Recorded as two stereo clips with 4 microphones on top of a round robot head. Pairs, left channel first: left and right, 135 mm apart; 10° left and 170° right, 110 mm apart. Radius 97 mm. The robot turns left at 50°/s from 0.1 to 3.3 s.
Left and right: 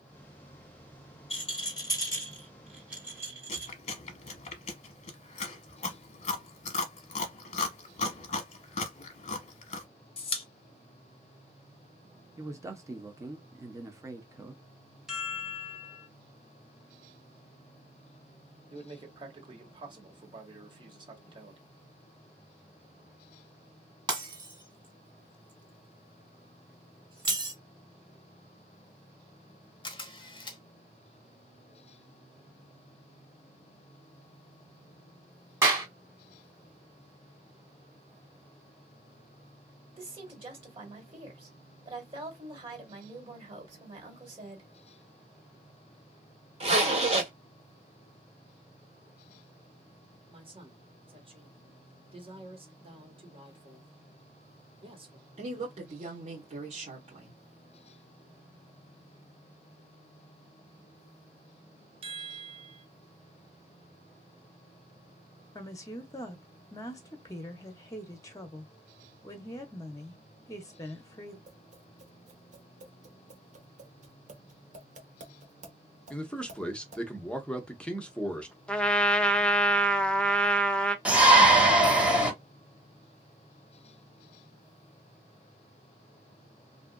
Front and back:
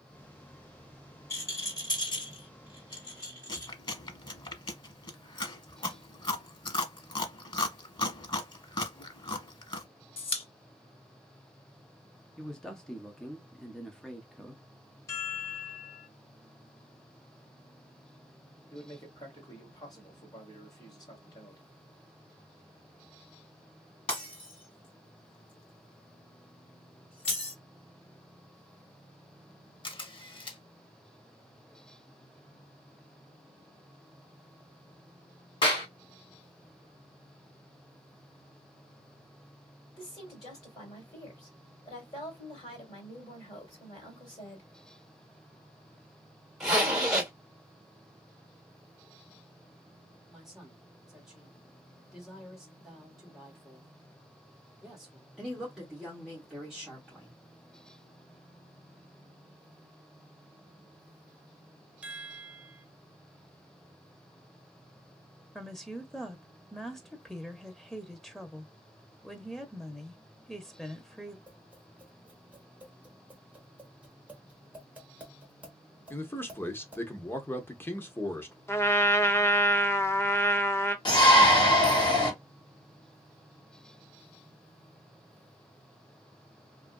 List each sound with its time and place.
1.3 s a rattle: 70° left, 2 m; by 3.7 s 30° right, 2 m
3.5 s chewing: 55° left, 0.9 m
10.2 s a pop: 45° left, 0.9 m
12.4 s a man speaking: 65° right, 0.7 m
15.1 s a chime: 5° right, 1.4 m
18.7 s a man speaking: 40° right, 1.6 m
24.1 s breaking glass: 30° right, 2.0 m
29.8 s a camera shutter: 40° left, 1.0 m
35.6 s a clap: 25° right, 2 m
40.0 s a woman speaking: 40° right, 2.0 m
46.6 s a zipper: 80° right, 2.0 m
50.3 s a man speaking: 85° right, 1.8 m
55.4 s a woman speaking: 85° right, 1.3 m
62.0 s a chime: 95° right, 0.6 m
65.5 s a woman speaking: 90° left, 0.8 m
71.5 s tapping: 90° right, 1.3 m
76.1 s a man speaking: 20° left, 0.8 m
78.7 s a trumpet: 20° left, 0.6 m
81.0 s a shout: 15° right, 1.7 m